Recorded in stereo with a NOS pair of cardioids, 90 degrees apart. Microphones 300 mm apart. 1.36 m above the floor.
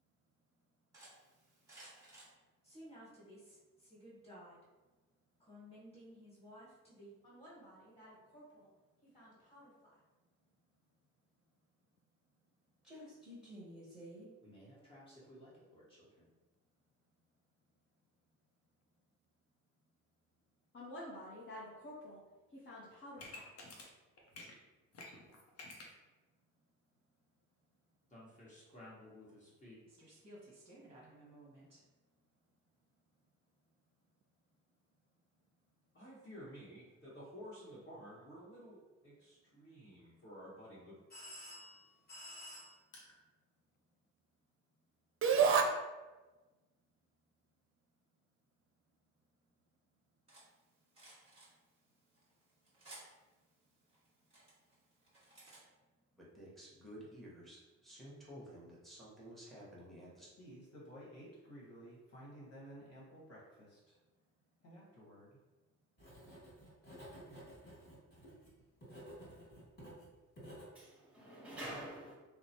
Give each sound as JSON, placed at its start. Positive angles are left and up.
{"t": 0.9, "sound": "cutlery clinking", "azimuth_deg": -10, "distance_m": 1.4}
{"t": 2.6, "sound": "a woman speaking", "azimuth_deg": 20, "distance_m": 1.7}
{"t": 7.2, "sound": "a woman speaking", "azimuth_deg": 25, "distance_m": 1.7}
{"t": 12.8, "sound": "a woman speaking", "azimuth_deg": 0, "distance_m": 1.5}
{"t": 14.4, "sound": "a man speaking", "azimuth_deg": 20, "distance_m": 1.4}
{"t": 20.7, "sound": "a woman speaking", "azimuth_deg": 40, "distance_m": 0.6}
{"t": 23.2, "sound": "a pop", "azimuth_deg": 55, "distance_m": 0.6}
{"t": 28.1, "sound": "a man speaking", "azimuth_deg": 25, "distance_m": 1.2}
{"t": 29.9, "sound": "a woman speaking", "azimuth_deg": -20, "distance_m": 1.1}
{"t": 36.0, "sound": "a man speaking", "azimuth_deg": 35, "distance_m": 1.1}
{"t": 41.1, "sound": "a doorbell", "azimuth_deg": 30, "distance_m": 1.2}
{"t": 42.9, "sound": "crushing", "azimuth_deg": 65, "distance_m": 0.9}
{"t": 45.2, "sound": "a shout", "azimuth_deg": -40, "distance_m": 0.5}
{"t": 50.3, "sound": "cutlery clinking", "azimuth_deg": -20, "distance_m": 1.4}
{"t": 56.2, "sound": "a man speaking", "azimuth_deg": 0, "distance_m": 1.0}
{"t": 60.4, "sound": "a man speaking", "azimuth_deg": 50, "distance_m": 1.3}
{"t": 66.0, "sound": "writing", "azimuth_deg": 30, "distance_m": 1.8}
{"t": 70.8, "sound": "a sliding door", "azimuth_deg": -5, "distance_m": 1.2}